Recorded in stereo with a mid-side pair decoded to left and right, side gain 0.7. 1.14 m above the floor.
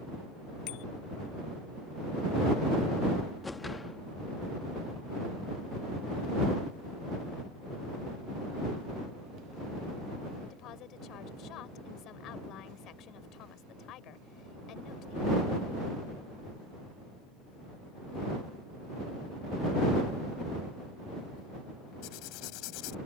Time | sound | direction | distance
0.7 | a bicycle bell | 65° left | ?
3.4 | a whoosh | 15° left | ?
10.5 | a woman speaking | 55° left | ?
22.0 | writing | 65° left | ?